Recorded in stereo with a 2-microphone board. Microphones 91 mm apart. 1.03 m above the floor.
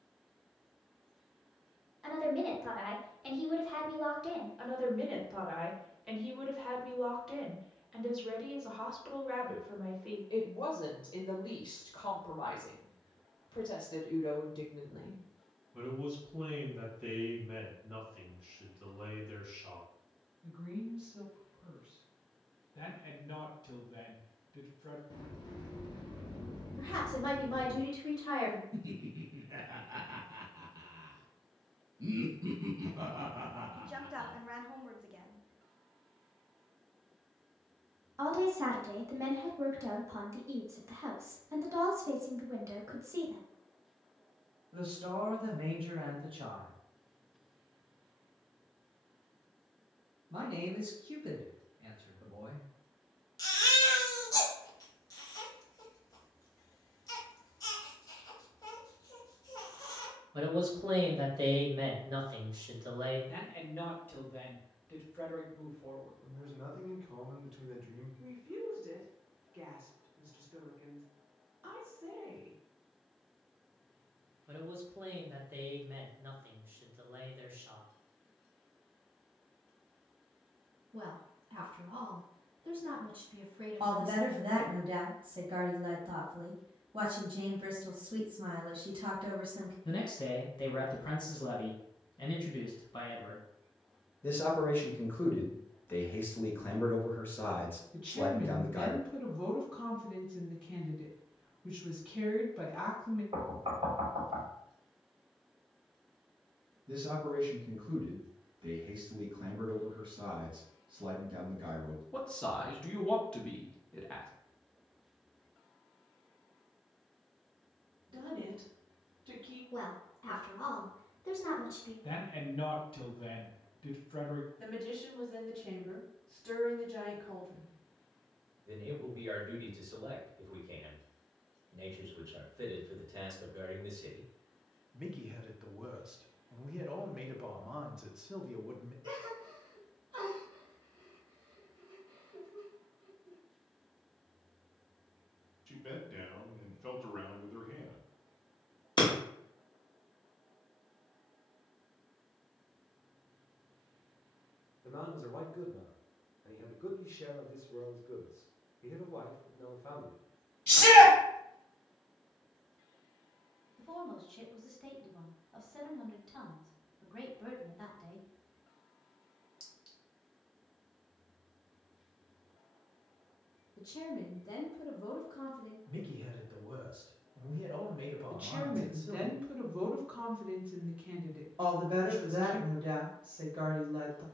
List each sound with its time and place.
2.0 s a woman speaking: 5° right (ahead or behind), 0.9 m
4.6 s a woman speaking: 5° right (ahead or behind), 0.9 m
10.3 s a woman speaking: 55° left (ahead or behind), 0.9 m
15.7 s a man speaking: 10° right (ahead or behind), 1.2 m
20.4 s a woman speaking: 10° right (ahead or behind), 1.1 m
22.8 s a man speaking: 50° left (ahead or behind), 1.2 m
25.1 s a sliding door: 55° left (ahead or behind), 0.7 m
26.8 s a woman speaking: 45° left (ahead or behind), 0.9 m
28.7 s laughter: 40° right (ahead or behind), 0.6 m
33.8 s a woman speaking: 10° right (ahead or behind), 0.5 m
38.2 s a woman speaking: 30° right (ahead or behind), 0.7 m
44.7 s a man speaking: 70° right (ahead or behind), 1.0 m
50.3 s a man speaking: 65° right (ahead or behind), 1.3 m
53.4 s a baby crying: 40° left (ahead or behind), 0.7 m
60.3 s a man speaking: 50° right (ahead or behind), 1.0 m
63.3 s a man speaking: 25° left (ahead or behind), 0.9 m
66.2 s a man speaking: centre (ahead or behind), 0.8 m
68.2 s a woman speaking: 20° right (ahead or behind), 1.0 m
74.5 s a man speaking: 25° right (ahead or behind), 0.7 m
80.9 s a woman speaking: 75° right (ahead or behind), 1.3 m
83.8 s a woman speaking: 65° right (ahead or behind), 1.3 m
89.8 s a man speaking: 55° left (ahead or behind), 1.2 m
94.2 s a man speaking: 25° left (ahead or behind), 0.7 m
97.9 s a woman speaking: 10° right (ahead or behind), 1.1 m
103.3 s knocking: 80° right, 1.1 m
106.9 s a man speaking: 60° right (ahead or behind), 1.4 m
112.1 s a man speaking: 10° left (ahead or behind), 0.6 m
118.1 s a woman speaking: 65° right (ahead or behind), 1.1 m
119.7 s a woman speaking: 25° left (ahead or behind), 0.8 m
122.0 s a man speaking: 70° left (ahead or behind), 1.0 m
124.6 s a woman speaking: 5° left (ahead or behind), 1.1 m
128.7 s a man speaking: 35° right (ahead or behind), 0.9 m
134.9 s a man speaking: 5° right (ahead or behind), 0.6 m
139.0 s a gasp: 55° right (ahead or behind), 1.3 m
145.7 s a man speaking: centre (ahead or behind), 0.7 m
149.0 s breaking glass: 55° left (ahead or behind), 0.7 m
154.8 s a man speaking: 30° left (ahead or behind), 0.7 m
160.7 s a shout: 10° left (ahead or behind), 0.9 m
163.8 s a woman speaking: centre (ahead or behind), 0.9 m
169.6 s a clink: 10° right (ahead or behind), 1.1 m
173.8 s a woman speaking: 40° left (ahead or behind), 0.6 m
175.9 s a man speaking: 75° right (ahead or behind), 1.1 m
178.3 s a woman speaking: 15° right (ahead or behind), 0.7 m
181.6 s a woman speaking: 60° right (ahead or behind), 1.2 m